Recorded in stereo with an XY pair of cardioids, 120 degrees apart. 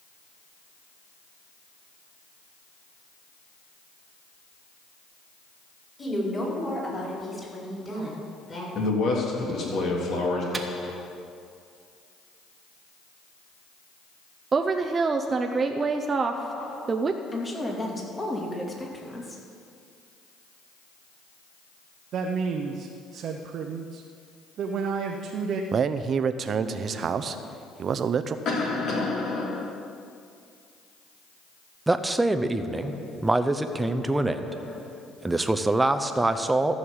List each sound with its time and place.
6.0 s a woman speaking: 20° left, 4.5 m
8.8 s a man speaking: 60° left, 3.5 m
10.5 s a microwave: 25° right, 1.0 m
14.5 s a woman speaking: 30° right, 0.7 m
17.3 s a woman speaking: 20° left, 3 m
22.1 s a man speaking: 60° right, 0.8 m
25.7 s a man speaking: 45° right, 0.6 m
28.4 s a cough: 55° left, 3.5 m
31.9 s a man speaking: 15° right, 0.7 m